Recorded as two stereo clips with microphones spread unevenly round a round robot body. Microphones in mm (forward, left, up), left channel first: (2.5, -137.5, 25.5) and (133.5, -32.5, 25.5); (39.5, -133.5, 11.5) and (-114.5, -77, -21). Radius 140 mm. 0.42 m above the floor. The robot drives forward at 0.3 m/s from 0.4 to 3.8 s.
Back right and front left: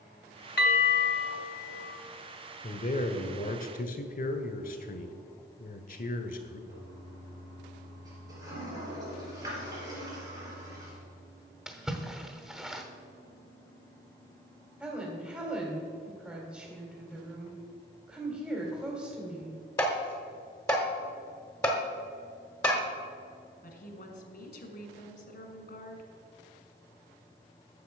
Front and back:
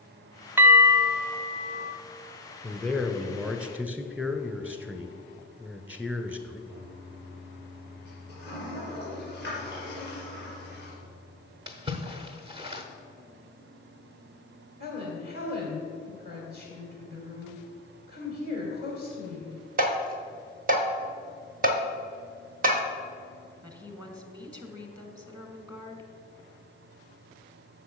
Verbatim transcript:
From there we marched to Superior Street, where cheers grew. "Helen, Helen!" he cried as she entered the room. "Come here, close to me." But he wants me to read those that are on guard?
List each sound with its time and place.
0.6 s a bell: 125° right, 1.1 m; by 1.9 s 135° right, 1.4 m
2.6 s a man speaking: 110° right, 1.2 m; by 6.6 s 125° right, 1.3 m
6.7 s a toilet flushing: 105° left, 4 m
11.7 s a splash: 125° left, 0.8 m
14.8 s a woman speaking: 120° left, 2 m
19.8 s tapping: 145° left, 0.9 m
23.6 s a woman speaking: 140° right, 1.9 m